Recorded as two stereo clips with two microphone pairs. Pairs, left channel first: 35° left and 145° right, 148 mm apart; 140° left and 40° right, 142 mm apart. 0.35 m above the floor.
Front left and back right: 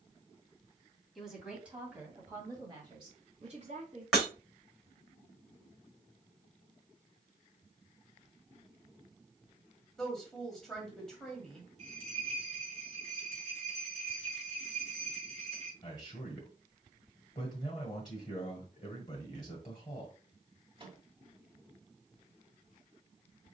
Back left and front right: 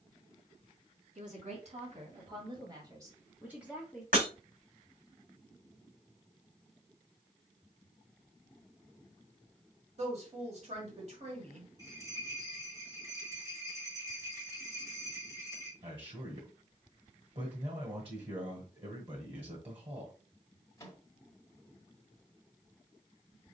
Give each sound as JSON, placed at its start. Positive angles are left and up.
{"t": 1.1, "sound": "a woman speaking", "azimuth_deg": -55, "distance_m": 2.5}
{"t": 4.1, "sound": "breaking glass", "azimuth_deg": -55, "distance_m": 2.5}
{"t": 10.0, "sound": "a woman speaking", "azimuth_deg": -50, "distance_m": 1.8}
{"t": 11.8, "sound": "a bell", "azimuth_deg": -105, "distance_m": 3.0}
{"t": 15.8, "sound": "a man speaking", "azimuth_deg": -10, "distance_m": 1.5}
{"t": 20.8, "sound": "a microwave", "azimuth_deg": -165, "distance_m": 1.3}